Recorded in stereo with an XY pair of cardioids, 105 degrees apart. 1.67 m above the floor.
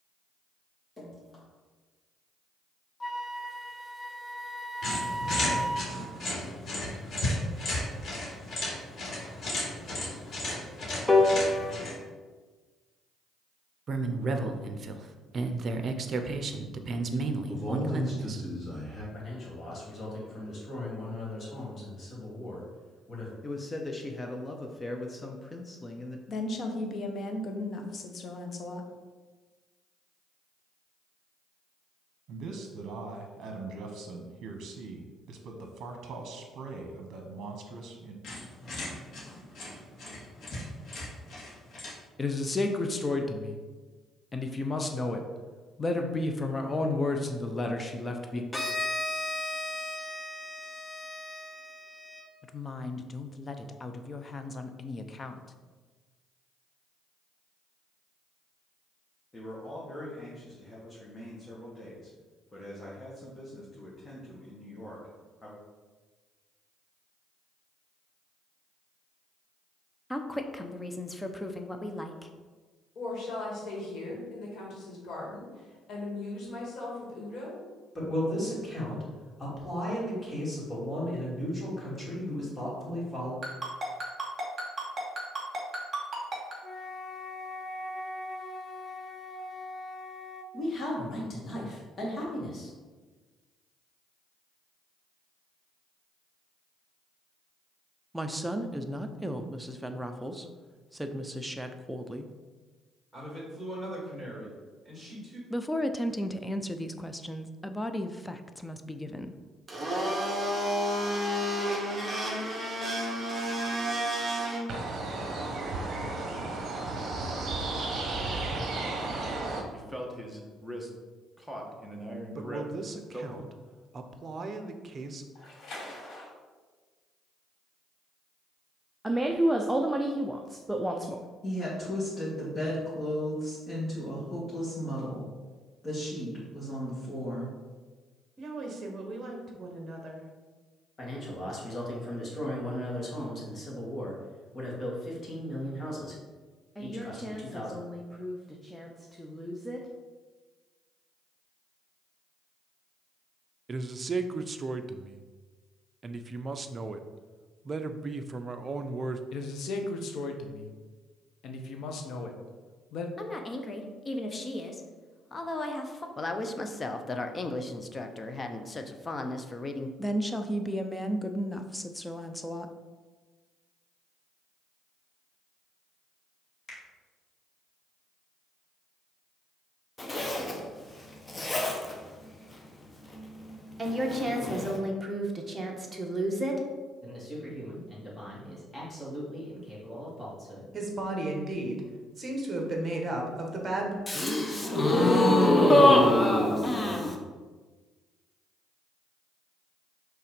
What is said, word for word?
Vermin revel in filth, and their extirpation depends mainly Of on all cleanliness. instances I have. Financial loss resulting from destroying one another's homes in the Civil War would have. It was said that she had a love affair with some princeling in the Then shall he be a man good enough, said Sir Launcelot. And this that I, Adam Jeffson, here see, is but the far tossed spray of that monstrous. In- It is a sacred story to me, and if you must know it, let it be from her own words in the letter she left me. But mind, don't let it out of your hands on any account. They were all very anxious to have us remain several days, but as I had some business to attend to in New York, I... How quick come the reasons for approving what we like? Or shall I stay here in the Countess's garden and amuse myself with Udo? But will this account apply in the case of the one in a neutral country who is thoughtfully following? We have a right to life and happiness. My son is not ill, Missus Van Raffles, said Missus Shad coldly. Out of it flew another canary, and she too... Before attempting to answer these questions, a body of facts must be given. He felt his wrist caught in an iron but grip. But will this account apply in the case... A man who has all the money he wants, but wants more. He had twisted the bedclothes into a hopeless muddle. The sheet was on the floor. We always say what we like to one another. Financial loss resulting from destroying one another's homes in the Civil War would have built fifteen million houses. And each your chances only proved a chance to lose it? It is a sacred story to me, and if you must know it, let it be from our own words. It is a sacred story to me, and if you must know it, let... I'm not angry, even if she is. Although I have fun. Well, I wish myself that our English instructor hadn't such a fondness for reading. Then shall he be a man good enough, said Sir Launcelot. And your chance has only proved a chance to lose it? Then the superhuman and divine is absolutely incapable of falsehood. His body, indeed, seems to have been made up of the bad...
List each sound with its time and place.
1.0 s dripping: 15° left, 2.5 m
3.0 s a flute: 25° left, 0.7 m
4.8 s a squeak: 55° left, 2.5 m
11.1 s a piano: 15° left, 0.7 m
13.9 s a man speaking: 45° right, 0.8 m
17.5 s a man speaking: 25° left, 2.5 m
19.1 s a man speaking: 45° left, 3 m
23.4 s a man speaking: 20° left, 0.7 m
26.3 s a woman speaking: 50° left, 1.1 m
32.3 s a man speaking: 65° right, 1.0 m
38.2 s a squeak: 55° left, 2.5 m
42.2 s a man speaking: 25° left, 0.7 m
48.5 s a violin: 15° left, 0.8 m
52.4 s a woman speaking: 30° left, 0.7 m
59.3 s a man speaking: 20° left, 1.6 m
70.1 s a woman speaking: 10° left, 0.8 m
73.0 s a woman speaking: 65° left, 2.5 m
78.0 s a man speaking: 20° left, 3 m
83.4 s a ringtone: 35° right, 2.5 m
86.6 s a flute: 20° left, 0.8 m
90.5 s a man speaking: 45° left, 2.5 m
98.1 s a woman speaking: 10° right, 0.6 m
103.1 s a man speaking: 5° right, 3 m
105.5 s a woman speaking: 10° left, 0.5 m
109.7 s a blender: 15° right, 1.9 m
114.7 s a bird: 50° right, 1.2 m
119.7 s a man speaking: 5° left, 1.3 m
122.3 s a man speaking: 40° right, 0.8 m
125.3 s a splash: 55° left, 3 m
129.0 s a woman speaking: 10° right, 0.5 m
131.4 s a woman speaking: 25° left, 2.5 m
138.4 s a woman speaking: 40° right, 1.2 m
141.0 s a man speaking: 35° left, 2.5 m
146.8 s a woman speaking: straight ahead, 0.8 m
153.7 s a man speaking: 35° right, 0.6 m
159.3 s a man speaking: 65° left, 1.1 m
163.2 s a woman speaking: 30° left, 1.0 m
166.2 s a woman speaking: 25° left, 0.8 m
170.0 s a woman speaking: 5° left, 0.6 m
176.7 s a finger snap: 40° left, 2.5 m
180.0 s a zipper: 20° left, 1.1 m
183.8 s a woman speaking: 20° right, 1.2 m
187.0 s a man speaking: 15° left, 3 m
190.7 s a woman speaking: 30° right, 1.5 m
194.1 s a gasp: 15° left, 0.8 m